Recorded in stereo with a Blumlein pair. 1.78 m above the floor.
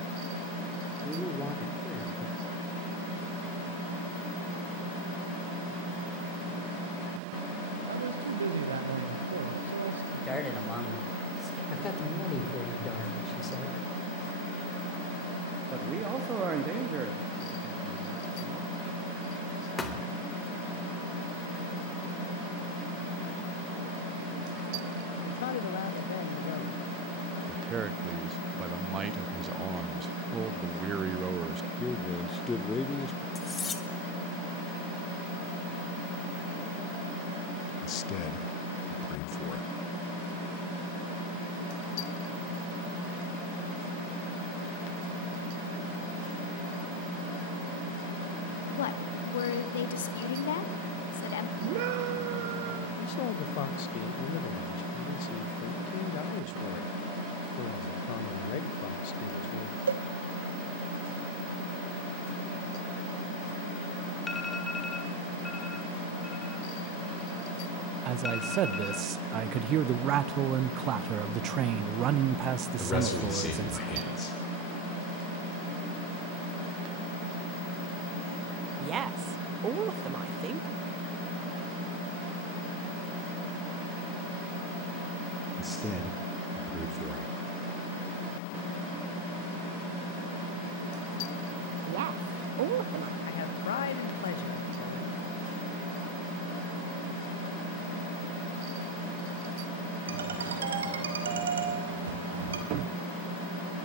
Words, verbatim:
We will walk it clear. Darted among them. I've got the money for you, darling, she said. But we also are in danger. Heracles, by the might of his arms, pulled the weary rowers. Gilgalad stood waving his... Instead, he prayed for it. What? Were they disputing that? Said Emperor. No! We sold the fox skin in the village and received fifteen dollars for it. Whereas the common red fox skin was worth. As I said this, I could hear the rattle and clatter of the train running past the, the semaphores and hands. Yes, all of them, I think. Instead, I prayed for it. Yes, all of them. I have pride and pleasure.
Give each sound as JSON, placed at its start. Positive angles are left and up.
{"t": 1.0, "sound": "a man speaking", "azimuth_deg": 0, "distance_m": 4.0}
{"t": 7.9, "sound": "a man speaking", "azimuth_deg": -70, "distance_m": 2.5}
{"t": 10.1, "sound": "a man speaking", "azimuth_deg": 0, "distance_m": 9.0}
{"t": 11.7, "sound": "a man speaking", "azimuth_deg": 20, "distance_m": 6.5}
{"t": 15.7, "sound": "a man speaking", "azimuth_deg": -25, "distance_m": 3.5}
{"t": 19.8, "sound": "a thud", "azimuth_deg": 10, "distance_m": 3.5}
{"t": 25.2, "sound": "a man speaking", "azimuth_deg": 60, "distance_m": 0.7}
{"t": 27.5, "sound": "a man speaking", "azimuth_deg": -25, "distance_m": 1.1}
{"t": 31.8, "sound": "a man speaking", "azimuth_deg": 15, "distance_m": 1.6}
{"t": 33.4, "sound": "cutlery clinking", "azimuth_deg": 15, "distance_m": 2.5}
{"t": 37.8, "sound": "a man speaking", "azimuth_deg": 35, "distance_m": 1.4}
{"t": 48.8, "sound": "a woman speaking", "azimuth_deg": 60, "distance_m": 2.5}
{"t": 51.6, "sound": "a scream", "azimuth_deg": -50, "distance_m": 1.8}
{"t": 53.0, "sound": "a man speaking", "azimuth_deg": 45, "distance_m": 2.5}
{"t": 59.9, "sound": "a cowbell", "azimuth_deg": -70, "distance_m": 0.9}
{"t": 64.3, "sound": "an alarm", "azimuth_deg": 10, "distance_m": 6.0}
{"t": 68.0, "sound": "a man speaking", "azimuth_deg": -35, "distance_m": 1.6}
{"t": 72.8, "sound": "a man speaking", "azimuth_deg": 20, "distance_m": 8.0}
{"t": 78.8, "sound": "a woman speaking", "azimuth_deg": -30, "distance_m": 1.0}
{"t": 85.6, "sound": "a man speaking", "azimuth_deg": 0, "distance_m": 4.0}
{"t": 91.9, "sound": "a woman speaking", "azimuth_deg": -55, "distance_m": 0.9}
{"t": 93.3, "sound": "a man speaking", "azimuth_deg": 60, "distance_m": 2.5}
{"t": 100.1, "sound": "a ringtone", "azimuth_deg": -65, "distance_m": 4.5}
{"t": 102.7, "sound": "a cupboard door", "azimuth_deg": -45, "distance_m": 1.4}